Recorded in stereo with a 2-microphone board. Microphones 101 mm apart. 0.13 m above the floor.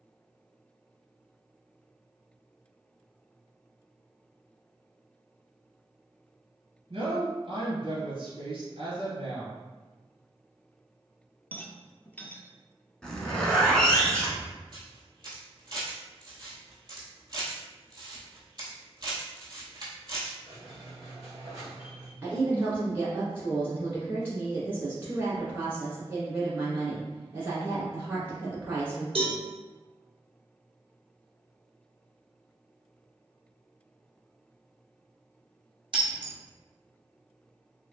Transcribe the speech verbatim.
No, I'm done with space as of now. I even helped him get up tools until it occurred to me that this was too rapid a process of getting rid of my money, as I hadn't the heart to cut the price with you.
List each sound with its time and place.
6.9 s a woman speaking: 55° right (ahead or behind), 2.0 m
11.5 s a rattle: 15° left (ahead or behind), 0.5 m
13.0 s a zipper: 5° left (ahead or behind), 0.8 m
14.7 s a camera shutter: 45° right (ahead or behind), 1.4 m
20.4 s a squeak: 35° right (ahead or behind), 1.8 m
22.2 s a woman speaking: 20° right (ahead or behind), 1.9 m
29.1 s a cowbell: 65° right (ahead or behind), 1.6 m
35.9 s breaking glass: 55° right (ahead or behind), 1.8 m